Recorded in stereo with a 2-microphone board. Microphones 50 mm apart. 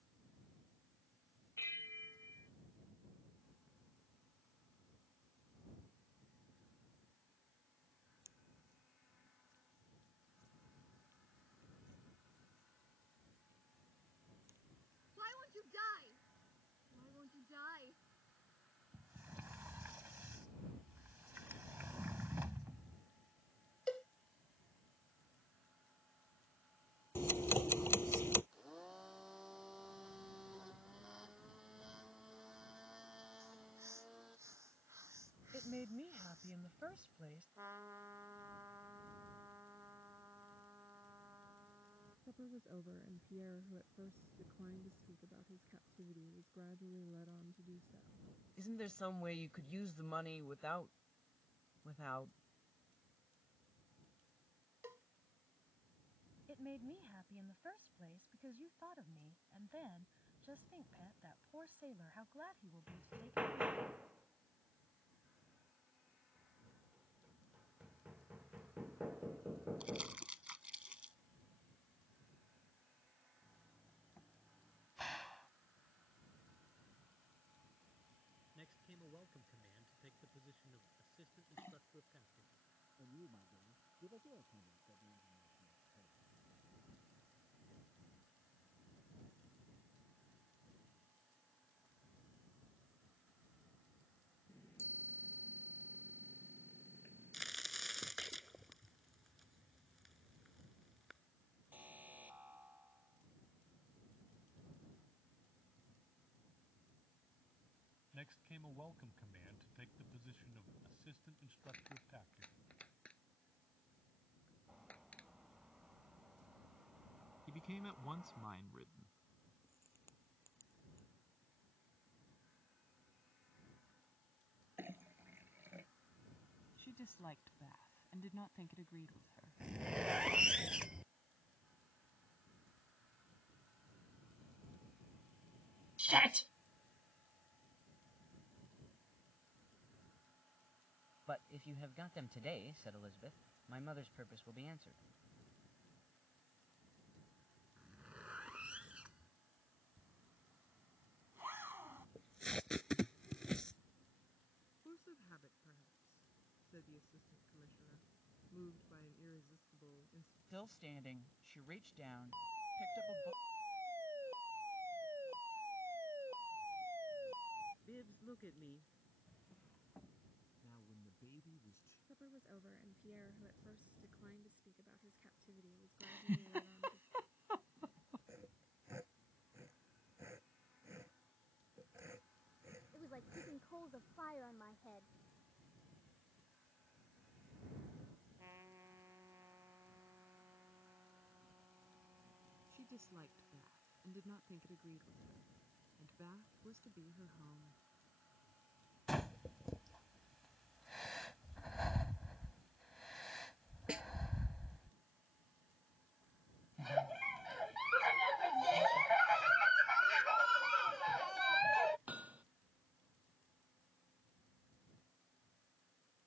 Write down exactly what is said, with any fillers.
Why won't you die? Why won't you die? It made me happy in the first place. Supper was over, and Pierre, who at first declined to speak about his captivity, was gradually led on to do so. Isn't there some way you could use the money without... without... It made me happy in the first place because you thought of me, and then, just think, Pet, that poor sailor, how glad he will be to take it. Next came a welcome command to take the position of Assistant Instructor of Captains. And you, my boy, give us your attendance at the International Post. Next came a welcome command to take the position of Assistant Instructor of Tactics. He became at once mind-ridden. She disliked Bath, and did not think it agreed with her. Shit! But if you have got them today, said Elizabeth, my mother's purpose will be answered. Force of habit, perhaps, said the Assistant Commissioner, moved by an irresistible instinct. Still standing, she reached down, picked up a book. Bibbs, look at me. Now, when the baby was... Supper was over, and Pierre, who at first declined to speak about his captivity, was gradually led on to... It was like heaping coals of fire on my head. She disliked Bath, and did not think it agreed with her, and Bath was to be her home.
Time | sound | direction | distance
1.6 | a bell | 85° left | ?
8.2 | a pop | 70° right (ahead or behind) | ?
15.2 | a shout | 65° right (ahead or behind) | ?
18.9 | a sliding door | 50° right (ahead or behind) | ?
23.9 | a cowbell | 20° left (ahead or behind) | ?
27.1 | ticking | 55° left (ahead or behind) | ?
28.5 | a blender | 15° right (ahead or behind) | ?
33.4 | a bird | 75° right (ahead or behind) | ?
35.5 | a woman speaking | 25° right (ahead or behind) | ?
37.6 | a trumpet | 60° right (ahead or behind) | ?
42.3 | a woman speaking | 55° right (ahead or behind) | ?
48.6 | a woman speaking | 20° left (ahead or behind) | ?
54.8 | a cowbell | 65° right (ahead or behind) | ?
56.5 | a woman speaking | 40° right (ahead or behind) | ?
62.9 | hammering | 25° right (ahead or behind) | ?
69.8 | crumpling | 25° right (ahead or behind) | ?
73.4 | a zipper | 35° left (ahead or behind) | ?
75.0 | a gunshot | centre (ahead or behind) | ?
78.5 | a man speaking | 15° right (ahead or behind) | ?
81.6 | a clink | 60° left (ahead or behind) | ?
83.0 | a man speaking | 80° right | ?
94.5 | a chime | 65° left (ahead or behind) | ?
97.3 | a crack | centre (ahead or behind) | ?
101.7 | an alarm | 35° right (ahead or behind) | ?
108.1 | a man speaking | 25° right (ahead or behind) | ?
111.6 | crushing | 25° left (ahead or behind) | ?
114.7 | a bird | 15° right (ahead or behind) | ?
117.5 | a man speaking | 10° right (ahead or behind) | ?
119.6 | a crack | 65° left (ahead or behind) | ?
124.8 | a clink | 50° right (ahead or behind) | ?
126.8 | a woman speaking | 50° left (ahead or behind) | ?
129.6 | a zipper | 20° right (ahead or behind) | ?
136.0 | a shout | 25° right (ahead or behind) | ?
141.3 | a man speaking | 30° right (ahead or behind) | ?
147.8 | a zipper | 25° right (ahead or behind) | ?
150.0 | a zipper | 50° right (ahead or behind) | ?
152.2 | tape being pulled | 15° left (ahead or behind) | ?
154.8 | a woman speaking | 65° left (ahead or behind) | ?
160.5 | a woman speaking | 5° left (ahead or behind) | ?
162.3 | a fire alarm | 60° right (ahead or behind) | ?
167.8 | a woman speaking | 35° left (ahead or behind) | ?
169.3 | a drawer | 20° left (ahead or behind) | ?
170.6 | a man speaking | 70° left (ahead or behind) | ?
172.1 | a woman speaking | 30° right (ahead or behind) | ?
176.0 | a giggle | 45° right (ahead or behind) | ?
178.3 | sawing | 75° right (ahead or behind) | ?
182.9 | a woman speaking | 30° left (ahead or behind) | ?
188.4 | a trumpet | 75° right (ahead or behind) | ?
192.7 | a woman speaking | 65° right (ahead or behind) | ?
199.1 | breathing | 5° left (ahead or behind) | ?
203.9 | a snare drum | 20° right (ahead or behind) | ?
206.8 | a giggle | centre (ahead or behind) | ?
212.1 | hammering | 30° right (ahead or behind) | ?